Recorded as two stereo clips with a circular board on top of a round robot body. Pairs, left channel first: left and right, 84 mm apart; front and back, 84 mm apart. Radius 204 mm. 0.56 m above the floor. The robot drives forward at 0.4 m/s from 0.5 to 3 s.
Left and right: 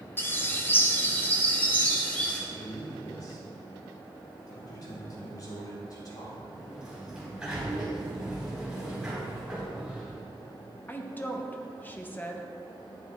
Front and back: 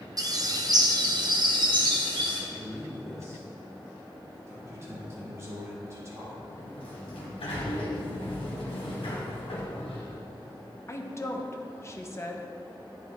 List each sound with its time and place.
0.2 s a bird: 150° left, 1.1 m; by 2.4 s 165° left, 1.7 m
2.5 s a man speaking: 125° left, 3 m; by 6.4 s 130° left, 3 m
6.5 s a sliding door: 5° right, 1.4 m
10.9 s a woman speaking: 35° left, 1.2 m